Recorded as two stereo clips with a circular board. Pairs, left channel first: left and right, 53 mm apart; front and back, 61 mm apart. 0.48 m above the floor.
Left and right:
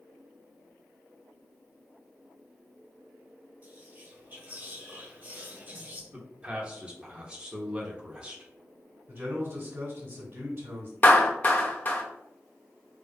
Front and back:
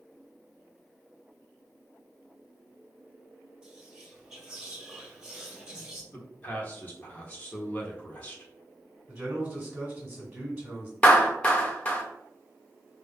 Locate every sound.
3.6 s whispering: 110° right, 1.6 m
6.1 s a man speaking: 40° right, 1.1 m
9.1 s a man speaking: 115° right, 1.8 m
11.0 s a clap: 60° left, 0.8 m